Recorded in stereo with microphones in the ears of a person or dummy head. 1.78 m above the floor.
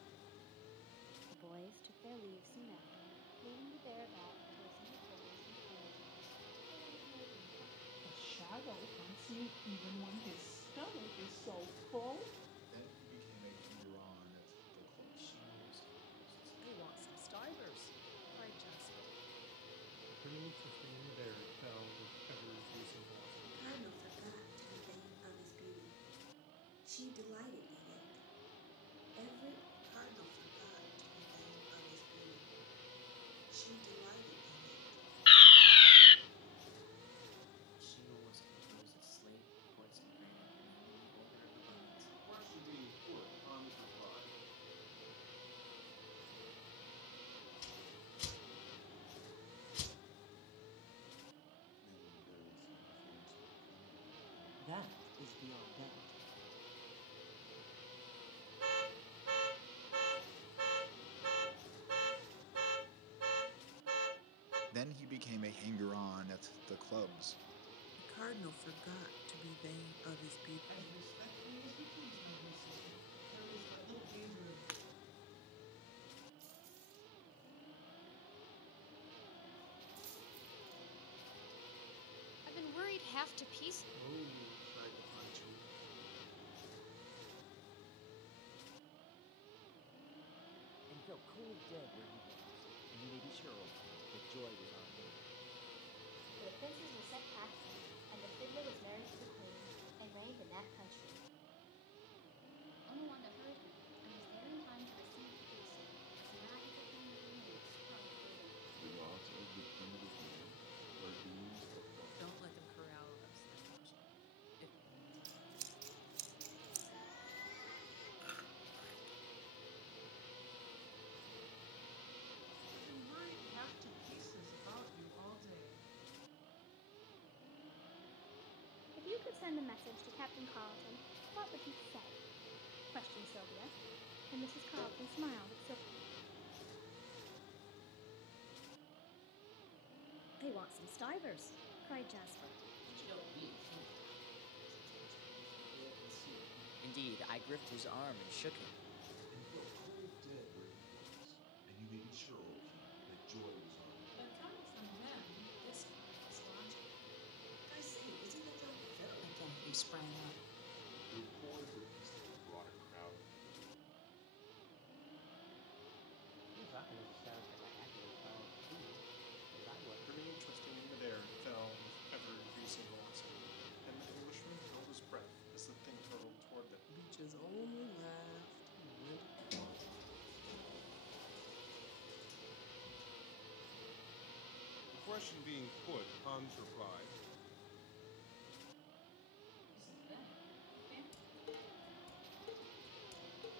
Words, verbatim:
The boys took their leaves and left, leaving the bear back closing the doors and closing. The shadow can't see even when his stomach is so full. Then he became a Huron that the close shadows closed. We want some stivers, cried Jasper. The prunes of the bear fell with ever-increasing velocity. Cardinal forgot to think of his beauty. She delighted in it. Every cardinal forgot to think of his beauty. She delighted in it. She was composed of slate, quartz, and granite, and over her bones. Why should we work on the reply? That is beyond doubt. Then he became a hanger-on at the clubs. The cardinal forgot to be vain of his beauty. As respectfully as you please, my dear sister, there is but little danger of it. I've been worried half to pieces. Oh, cried the pine tree. And he felt cold dead where he was, and you may be sure that joy was on him. For the princes were set past him, and the fiddler was married to the queen, and reigned in that country. Omoanda heard him, and was there in time to receive the blessing, as mad as the king of the news sprung further. The laws of the primitive man are these of God. Don't let them corral us, if to pieces about you all day. If you could send a message to Captain Carleton, what would you say? Questioned Sylvia, and Missus Carleton smiled at Sylvia. They want some stivers, cried Jasper. But you don't really think that. Indeed, I gripped his arm and shook him. And felt cold dead where he was, and you may be sure, O King, that joy was on him. But coming from them, this part is logical. I say, isn't that how it felt? Again, he sprang up. The report of the pistol brought a crowd into the room. He was often as astounded by accurate power of food as I was. Turning and twisting in midair, fell with ever-increasing velocity, and the Englishman held his breath as the thing hurtled toward them. Beaches only laughed and went on. The question being put, Hans replied. This is that. Okay.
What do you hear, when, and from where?
1.3 s a woman speaking: 5° right (ahead or behind), 0.5 m; by 7.9 s 20° right (ahead or behind), 4 m
8.0 s a woman speaking: 5° left (ahead or behind), 1.7 m
12.7 s a man speaking: 80° right, 6.5 m
15.1 s a man speaking: 55° left (ahead or behind), 10 m
16.6 s a woman speaking: 50° left (ahead or behind), 1.0 m
20.2 s a man speaking: 40° right (ahead or behind), 1.0 m
23.4 s a woman speaking: 45° right (ahead or behind), 4 m
29.7 s a woman speaking: 85° right, 8.5 m
35.3 s a fire alarm: 25° left (ahead or behind), 0.8 m
37.8 s a man speaking: 70° left (ahead or behind), 1.7 m
42.1 s a man speaking: 70° right (ahead or behind), 3.5 m
47.6 s a whoosh: 65° left (ahead or behind), 4 m
51.8 s a man speaking: 50° left (ahead or behind), 3 m
54.6 s a woman speaking: 25° right (ahead or behind), 1.5 m
58.6 s an alarm: 75° right (ahead or behind), 6 m
64.7 s a man speaking: 70° right (ahead or behind), 0.6 m
68.0 s a woman speaking: 45° left (ahead or behind), 1.0 m
70.7 s a woman speaking: 70° right (ahead or behind), 10 m
74.7 s breaking glass: 10° right (ahead or behind), 0.9 m
76.4 s keys jangling: 45° right (ahead or behind), 3.5 m
82.5 s a woman speaking: 75° left (ahead or behind), 0.8 m
83.9 s a man speaking: 80° right, 1.9 m
90.9 s a man speaking: centre (ahead or behind), 0.6 m
96.4 s a woman speaking: 15° right (ahead or behind), 3 m
102.9 s a woman speaking: 60° right (ahead or behind), 3.5 m
108.7 s a man speaking: 35° right (ahead or behind), 2.5 m
112.2 s a woman speaking: 50° left (ahead or behind), 1.1 m
114.9 s scissors: 80° right, 3 m
116.9 s a cat meowing: 75° left (ahead or behind), 9 m
118.2 s chewing: 10° right (ahead or behind), 1.6 m
122.8 s a woman speaking: 80° right, 2 m
129.0 s a woman speaking: 15° right (ahead or behind), 0.9 m
134.8 s a piano: 65° left (ahead or behind), 1.8 m
140.4 s a woman speaking: 25° left (ahead or behind), 0.6 m
142.8 s a man speaking: 75° right (ahead or behind), 6.5 m
146.8 s a man speaking: 50° left (ahead or behind), 0.7 m
149.3 s a man speaking: 85° right, 7.5 m
154.1 s a woman speaking: 85° left, 8 m
157.6 s a man speaking: 70° right (ahead or behind), 6.5 m
159.2 s a woman speaking: 75° left (ahead or behind), 2.5 m
161.1 s a man speaking: 15° left (ahead or behind), 4 m
166.6 s a man speaking: 20° right (ahead or behind), 1.2 m
170.1 s a man speaking: 65° left (ahead or behind), 2.5 m
176.9 s a woman speaking: 55° left (ahead or behind), 1.4 m
179.4 s a sliding door: 65° left (ahead or behind), 4.5 m
184.9 s a man speaking: 40° left (ahead or behind), 1.0 m
189.7 s a woman speaking: 45° right (ahead or behind), 8.5 m
191.1 s dishes clattering: 60° left (ahead or behind), 3 m